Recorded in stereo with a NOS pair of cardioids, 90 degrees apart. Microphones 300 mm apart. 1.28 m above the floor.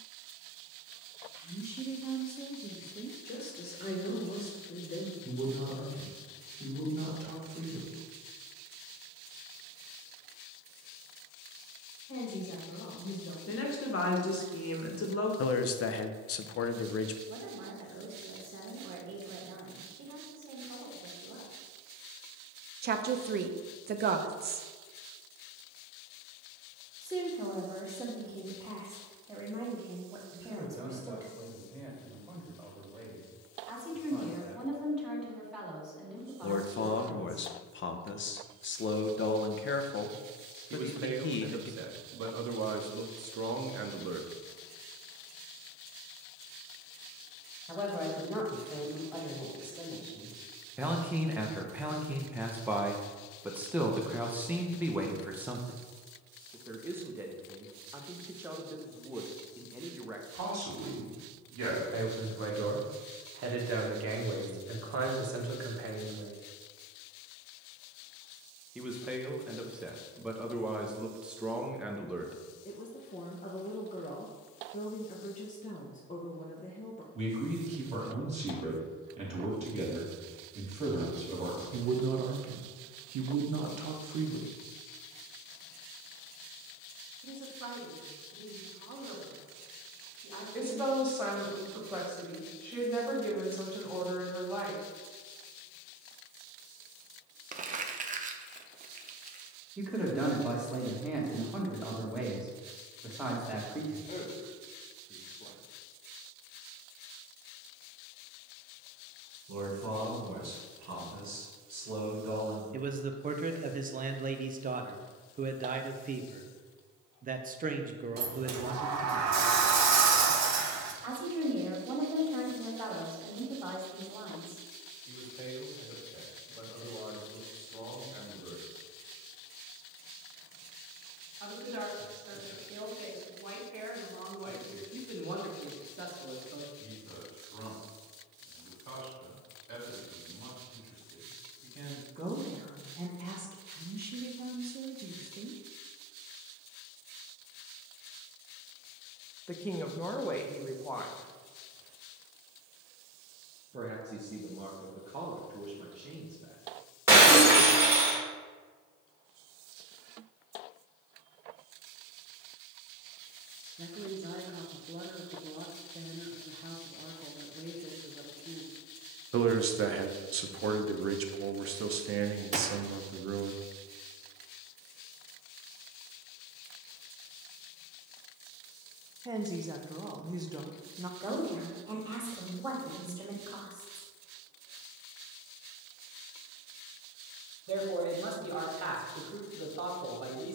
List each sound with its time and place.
1.3 s a woman speaking: 10° right, 1.3 m
3.2 s a woman speaking: 30° left, 1.2 m
5.2 s a man speaking: 30° right, 1.6 m
12.1 s a woman speaking: 50° left, 1.3 m
13.5 s a woman speaking: 50° left, 1.1 m
15.4 s a man speaking: 50° left, 0.5 m
17.3 s a woman speaking: 60° right, 1.2 m
22.8 s a woman speaking: 35° right, 0.5 m
27.0 s a woman speaking: 10° right, 1.5 m
30.3 s a man speaking: 10° right, 1.9 m
33.7 s a woman speaking: straight ahead, 1.9 m
36.4 s a man speaking: 40° left, 0.6 m
40.7 s a man speaking: 50° right, 0.7 m
47.7 s a woman speaking: 10° right, 1.9 m
50.8 s a man speaking: 5° right, 0.7 m
56.5 s a man speaking: 5° right, 0.8 m
60.3 s a man speaking: 65° right, 1.5 m
61.9 s a man speaking: 50° right, 1.1 m
68.8 s a man speaking: 5° right, 0.8 m
72.7 s a woman speaking: 25° left, 0.7 m
77.1 s a man speaking: 20° right, 1.8 m
81.7 s a man speaking: 65° right, 0.7 m
87.2 s a woman speaking: 65° right, 1.4 m
90.5 s a woman speaking: 10° right, 2.0 m
97.5 s crumpling: 25° right, 0.5 m
99.8 s a man speaking: straight ahead, 1.3 m
104.1 s a man speaking: 25° left, 1.0 m
109.5 s a man speaking: 70° right, 1.7 m
112.7 s a man speaking: 30° right, 0.5 m
118.2 s a sliding door: 65° right, 0.7 m
121.0 s a woman speaking: 15° right, 1.9 m
125.1 s a man speaking: 15° right, 1.9 m
131.4 s a woman speaking: 70° right, 1.5 m
134.9 s a man speaking: 40° right, 1.3 m
136.8 s a man speaking: 65° right, 1.6 m
142.2 s a woman speaking: 30° right, 1.1 m
143.7 s a woman speaking: 30° right, 0.7 m
149.5 s a woman speaking: 5° left, 0.7 m
153.7 s a man speaking: 20° right, 0.8 m
157.1 s breaking glass: 10° right, 1.7 m
163.8 s a woman speaking: 25° right, 0.7 m
169.3 s a man speaking: 45° right, 0.6 m
172.5 s a gunshot: 25° right, 0.5 m
179.2 s a woman speaking: 15° right, 0.7 m
181.2 s a woman speaking: 15° right, 1.8 m
187.7 s a man speaking: 60° right, 1.7 m